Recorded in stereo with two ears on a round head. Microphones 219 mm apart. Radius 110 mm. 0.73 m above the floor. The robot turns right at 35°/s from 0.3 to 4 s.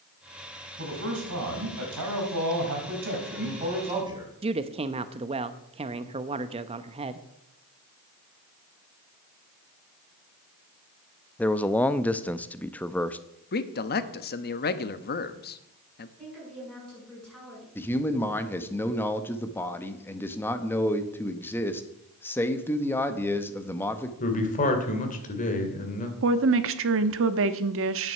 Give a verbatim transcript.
For the first time, a tariff law had protection for its object. Judith came out to the well, carrying her water jug on her head. There was a long distance to be traversed. Greek dialectus and the irregular verbs. And think of the amount of brutality. The human mind has no knowledge of the body and does not know it to exist, save through the ideas of the modification. It would be far too much today, and nothing. Pour the mixture into a baking dish.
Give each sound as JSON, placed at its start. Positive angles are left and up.
{"t": 0.8, "sound": "a man speaking", "azimuth_deg": -130, "distance_m": 4.5}
{"t": 4.4, "sound": "a woman speaking", "side_deg": -25, "distance_m": 0.6}
{"t": 11.4, "sound": "a man speaking", "side_deg": 5, "distance_m": 0.6}
{"t": 13.5, "sound": "a man speaking", "side_deg": 40, "distance_m": 0.9}
{"t": 16.2, "sound": "a woman speaking", "side_deg": 0, "distance_m": 7.5}
{"t": 17.8, "sound": "a man speaking", "side_deg": 10, "distance_m": 0.9}
{"t": 24.2, "sound": "a man speaking", "side_deg": 30, "distance_m": 2.5}
{"t": 26.2, "sound": "a woman speaking", "side_deg": -55, "distance_m": 1.0}